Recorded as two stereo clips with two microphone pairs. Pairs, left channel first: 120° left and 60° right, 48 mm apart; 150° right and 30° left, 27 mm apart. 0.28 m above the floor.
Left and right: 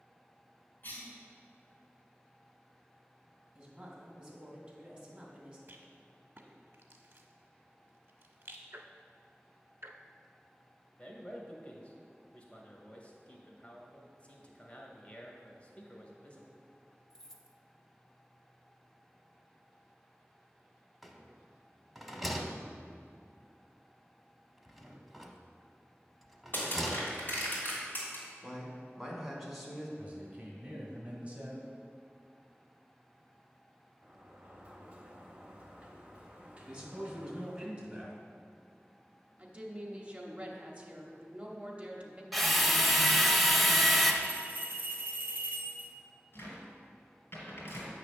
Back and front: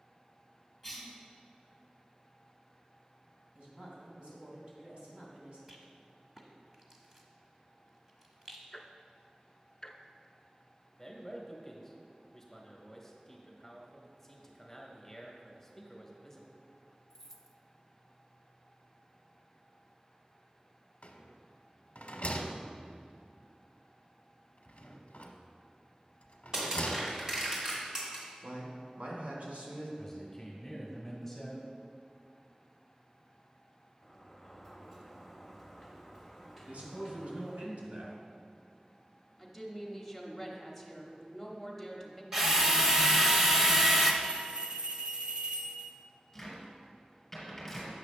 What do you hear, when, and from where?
0.8 s a cough: 115° left, 2 m
3.5 s a woman speaking: 5° left, 2 m
5.7 s a rattle: 45° right, 1.1 m
8.7 s ticking: 85° right, 0.7 m
11.0 s a man speaking: 150° left, 1.0 m
17.1 s keys jangling: 175° right, 0.6 m
21.0 s a rattle: 145° right, 0.7 m
26.5 s crushing: 90° left, 2.5 m
28.4 s a man speaking: 30° left, 1.9 m
30.0 s a man speaking: 90° right, 1.6 m
34.0 s a sliding door: 60° right, 0.9 m
36.7 s a man speaking: 10° left, 2.5 m
39.4 s a woman speaking: 70° right, 1.0 m
42.3 s a drill: 30° left, 0.7 m
44.2 s a bell: 10° right, 1.0 m
46.3 s a cupboard door: 130° left, 2.5 m